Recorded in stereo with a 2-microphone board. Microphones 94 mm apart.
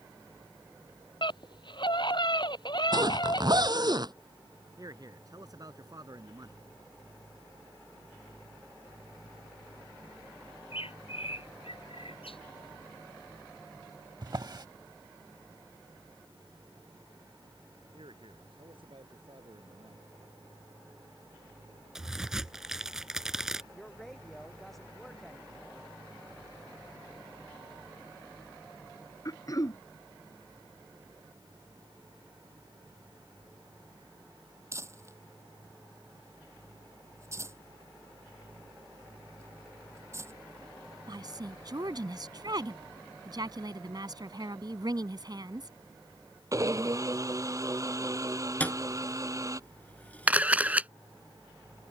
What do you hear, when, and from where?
1.2 s a scream: 55° left (ahead or behind); by 3.5 s 50° left (ahead or behind)
2.9 s a zipper: 50° right (ahead or behind)
4.8 s a man speaking: 45° right (ahead or behind)
10.6 s a bird: 75° left (ahead or behind)
14.2 s a drawer: 50° right (ahead or behind)
17.9 s a man speaking: 70° right (ahead or behind)
21.9 s a crack: 5° right (ahead or behind)
23.7 s a man speaking: 5° left (ahead or behind)
29.2 s throat clearing: 40° left (ahead or behind)
34.7 s crumpling: 30° right (ahead or behind)
41.1 s a woman speaking: 50° right (ahead or behind)
46.5 s a blender: 35° right (ahead or behind)
48.6 s a thud: 15° left (ahead or behind)
50.3 s a camera shutter: 15° right (ahead or behind)